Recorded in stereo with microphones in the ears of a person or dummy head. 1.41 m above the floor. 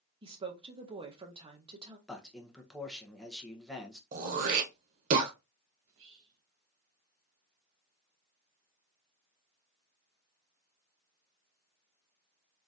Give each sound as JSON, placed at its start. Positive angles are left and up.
{"t": 0.2, "sound": "a woman speaking", "side_deg": -20, "distance_m": 0.8}
{"t": 2.1, "sound": "a man speaking", "side_deg": 5, "distance_m": 0.8}
{"t": 4.1, "sound": "throat clearing", "side_deg": -50, "distance_m": 0.8}
{"t": 5.8, "sound": "whispering", "side_deg": -75, "distance_m": 1.2}